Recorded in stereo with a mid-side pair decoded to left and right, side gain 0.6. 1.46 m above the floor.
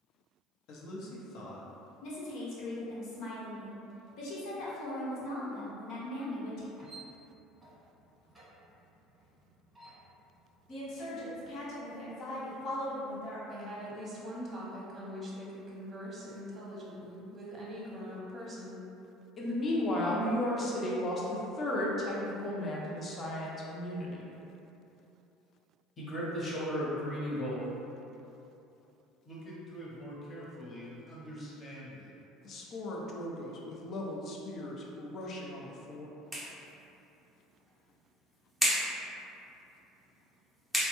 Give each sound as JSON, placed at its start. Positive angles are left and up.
{"t": 0.7, "sound": "a man speaking", "azimuth_deg": 65, "distance_m": 0.7}
{"t": 2.0, "sound": "a woman speaking", "azimuth_deg": 70, "distance_m": 1.1}
{"t": 6.8, "sound": "a squeak", "azimuth_deg": -15, "distance_m": 1.2}
{"t": 10.7, "sound": "a woman speaking", "azimuth_deg": 55, "distance_m": 1.2}
{"t": 13.5, "sound": "a woman speaking", "azimuth_deg": -35, "distance_m": 0.8}
{"t": 19.4, "sound": "a woman speaking", "azimuth_deg": 35, "distance_m": 0.7}
{"t": 26.0, "sound": "a man speaking", "azimuth_deg": 35, "distance_m": 1.0}
{"t": 29.2, "sound": "a man speaking", "azimuth_deg": 30, "distance_m": 1.0}
{"t": 32.4, "sound": "a woman speaking", "azimuth_deg": 50, "distance_m": 0.6}
{"t": 36.3, "sound": "a clap", "azimuth_deg": 0, "distance_m": 0.8}